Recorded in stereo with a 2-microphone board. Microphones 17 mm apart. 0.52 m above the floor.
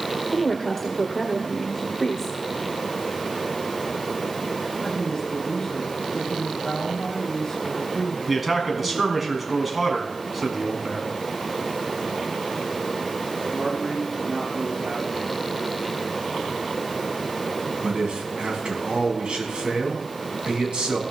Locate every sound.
0.3 s a woman speaking: 20° left (ahead or behind), 1.4 m
4.8 s a woman speaking: 35° left (ahead or behind), 3 m
8.3 s a man speaking: 5° right (ahead or behind), 4 m
13.5 s a man speaking: 50° right (ahead or behind), 10 m
17.8 s a man speaking: 60° right (ahead or behind), 4.5 m